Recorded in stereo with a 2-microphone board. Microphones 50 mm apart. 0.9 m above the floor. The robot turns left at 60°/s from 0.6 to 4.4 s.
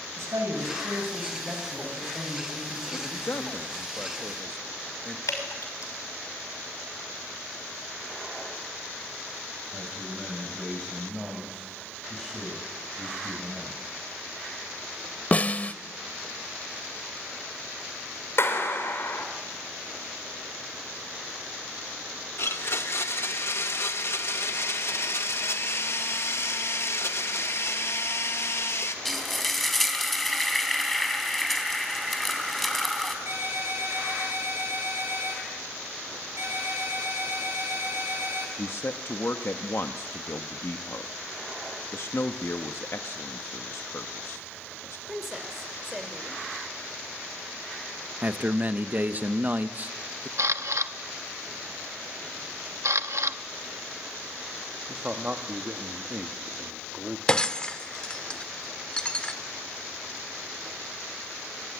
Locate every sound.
0.2 s a man speaking: 105° right, 6 m; by 3.5 s 80° left, 6 m
2.9 s a man speaking: 60° left (ahead or behind), 1.6 m; by 5.2 s 5° left (ahead or behind), 1.6 m
5.3 s dripping: 80° left, 6.5 m
9.7 s a man speaking: centre (ahead or behind), 5 m
15.3 s a snare drum: 35° left (ahead or behind), 1.0 m
18.4 s a clap: 55° left (ahead or behind), 3.5 m
22.4 s a blender: 55° left (ahead or behind), 1.2 m
29.1 s frying: 5° left (ahead or behind), 3 m
33.2 s a ringtone: 60° right (ahead or behind), 7.5 m
38.6 s a man speaking: 60° left (ahead or behind), 1.0 m
45.1 s a woman speaking: 10° right (ahead or behind), 3 m
48.2 s a man speaking: 35° right (ahead or behind), 1.1 m
50.4 s a camera shutter: 75° right (ahead or behind), 1.0 m
54.9 s a man speaking: 25° right (ahead or behind), 1.2 m
57.3 s breaking glass: 20° left (ahead or behind), 1.3 m